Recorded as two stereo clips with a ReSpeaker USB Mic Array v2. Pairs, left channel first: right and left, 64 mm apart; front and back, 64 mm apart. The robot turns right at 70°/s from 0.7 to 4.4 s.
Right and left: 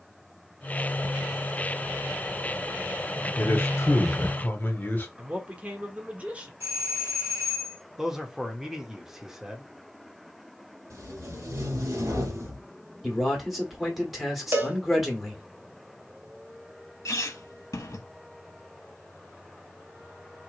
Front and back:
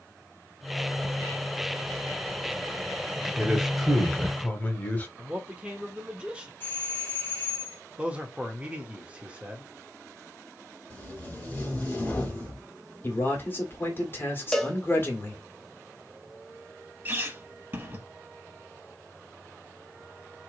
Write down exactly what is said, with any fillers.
It is true that common use... And what became of the magician? Those are for immediate use, he said. He wrought his appointed tasks ungrudgingly.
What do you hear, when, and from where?
3.4 s a man speaking: 120° right, 1.1 m; by 5.1 s 50° right, 1.1 m
5.2 s a man speaking: 130° left, 1.1 m
6.6 s a doorbell: 55° left, 2 m
8.0 s a man speaking: 160° left, 0.8 m
10.9 s tape being pulled: 65° left, 1.6 m
13.0 s a man speaking: 5° left, 1.6 m
14.5 s a cowbell: 75° left, 0.9 m
17.1 s a squeak: 125° right, 1.0 m